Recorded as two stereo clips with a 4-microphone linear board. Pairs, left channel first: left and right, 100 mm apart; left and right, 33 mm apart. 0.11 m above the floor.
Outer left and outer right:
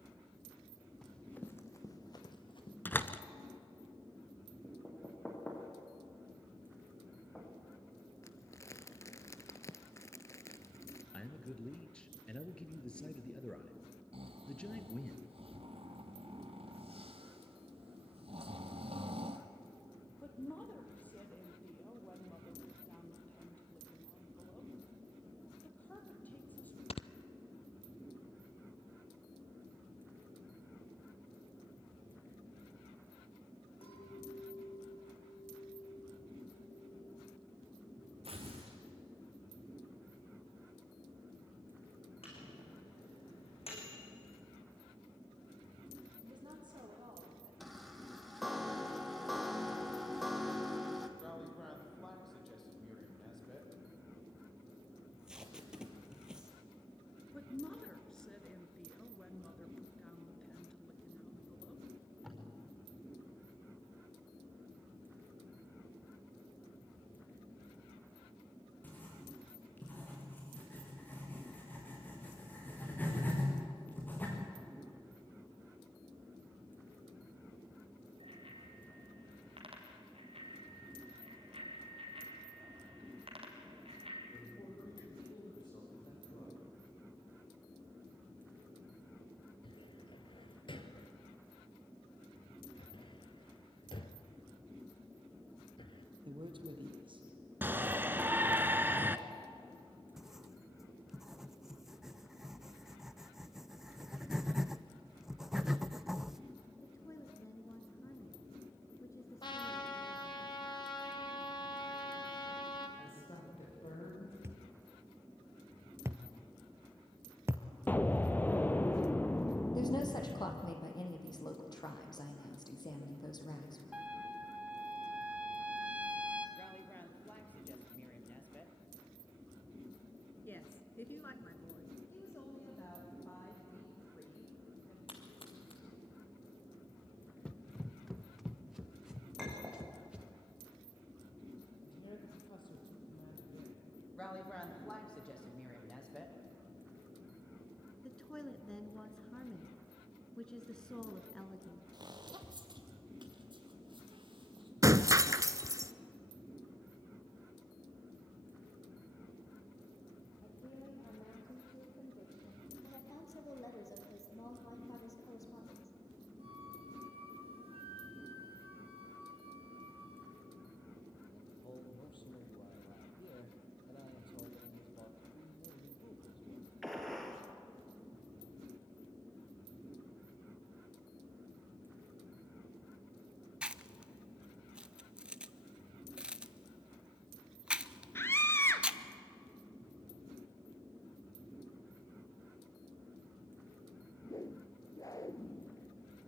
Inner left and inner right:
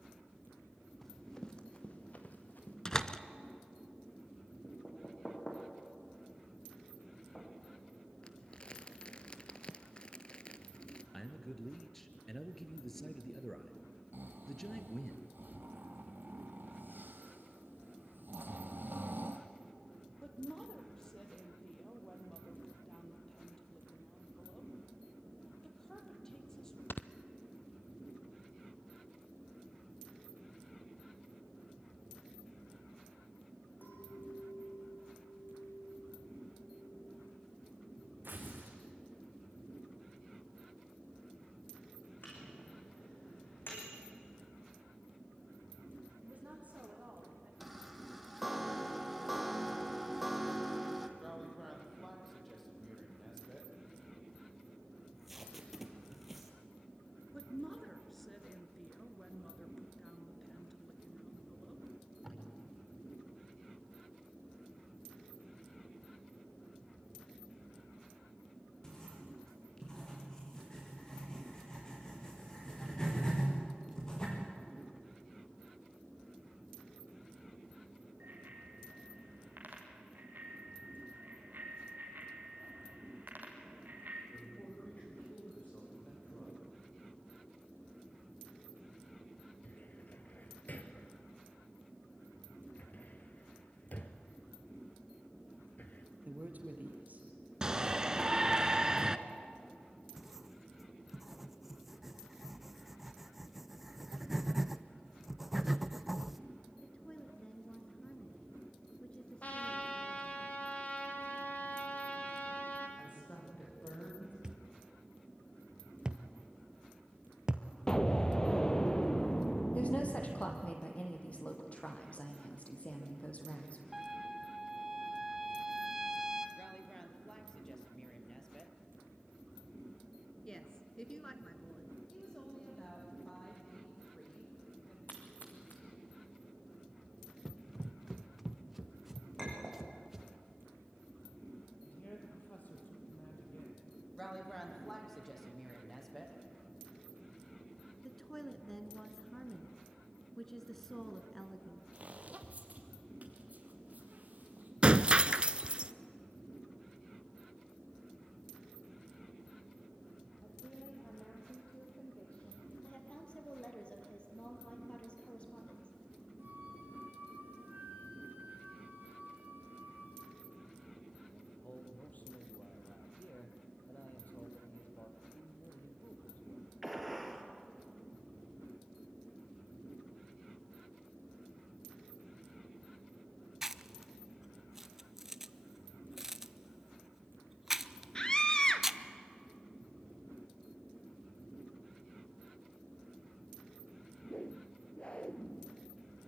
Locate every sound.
1.0 s running footsteps: 5° left (ahead or behind), 2.5 m; by 2.8 s 60° left (ahead or behind), 3.5 m
2.9 s a door slam: 20° left (ahead or behind), 0.9 m
4.6 s knocking: 10° left (ahead or behind), 6 m
8.2 s crumpling: 30° left (ahead or behind), 0.9 m
11.1 s a man speaking: 10° left (ahead or behind), 2.0 m
14.1 s snoring: 75° right (ahead or behind), 1.7 m
20.2 s a woman speaking: 15° left (ahead or behind), 3 m
26.9 s snoring: 75° left (ahead or behind), 0.6 m
33.8 s a clink: 65° left (ahead or behind), 4 m
38.2 s tearing paper: 80° right, 4 m
42.2 s a microwave: 75° left (ahead or behind), 7 m
46.2 s a woman speaking: 50° right (ahead or behind), 7.5 m
47.6 s a chime: centre (ahead or behind), 1.8 m
51.2 s a woman speaking: 5° left (ahead or behind), 5 m
55.0 s tape being pulled: 5° right (ahead or behind), 2.5 m
57.3 s a woman speaking: 5° left (ahead or behind), 1.8 m
61.9 s tape being pulled: 5° left (ahead or behind), 5 m
68.8 s writing: 20° left (ahead or behind), 7 m
78.2 s a bicycle bell: 70° right (ahead or behind), 3.5 m
84.3 s a man speaking: 45° left (ahead or behind), 10 m
89.6 s a cupboard door: 55° left (ahead or behind), 1.7 m
96.2 s a man speaking: 55° right (ahead or behind), 3.5 m
97.6 s a shout: 20° right (ahead or behind), 1.1 m
100.2 s writing: 5° right (ahead or behind), 0.9 m
106.8 s a woman speaking: 30° left (ahead or behind), 1.5 m
109.4 s a trumpet: 50° left (ahead or behind), 3 m
113.0 s a woman speaking: 65° left (ahead or behind), 9.5 m
114.4 s a thud: 25° right (ahead or behind), 1.2 m
117.9 s an explosion: 20° left (ahead or behind), 0.8 m
119.8 s a woman speaking: 45° left (ahead or behind), 4 m
123.9 s a trumpet: 15° right (ahead or behind), 1.4 m
126.6 s a woman speaking: 15° left (ahead or behind), 2.5 m
130.4 s a woman speaking: 20° left (ahead or behind), 1.3 m
132.1 s a woman speaking: 25° left (ahead or behind), 6.5 m
135.1 s a splash: 60° left (ahead or behind), 2.5 m
137.4 s running footsteps: 10° left (ahead or behind), 0.8 m; by 140.3 s 10° right (ahead or behind), 2.5 m
139.4 s a clink: 5° right (ahead or behind), 6.5 m
141.8 s a man speaking: 50° left (ahead or behind), 3 m
144.2 s a woman speaking: 10° left (ahead or behind), 4 m
148.0 s a woman speaking: 5° left (ahead or behind), 1.6 m
151.9 s footsteps: 45° right (ahead or behind), 3 m; by 154.7 s 55° right (ahead or behind), 5 m
154.8 s breaking glass: 35° right (ahead or behind), 0.6 m
160.4 s a woman speaking: 40° left (ahead or behind), 3 m
162.8 s a woman speaking: 35° left (ahead or behind), 3.5 m
166.4 s a flute: 70° right (ahead or behind), 5 m
171.3 s a man speaking: 50° left (ahead or behind), 3 m
176.8 s a gunshot: centre (ahead or behind), 3 m
183.6 s chewing: 10° right (ahead or behind), 0.6 m
188.2 s a scream: 25° left (ahead or behind), 1.4 m
194.2 s a whoosh: 35° left (ahead or behind), 0.7 m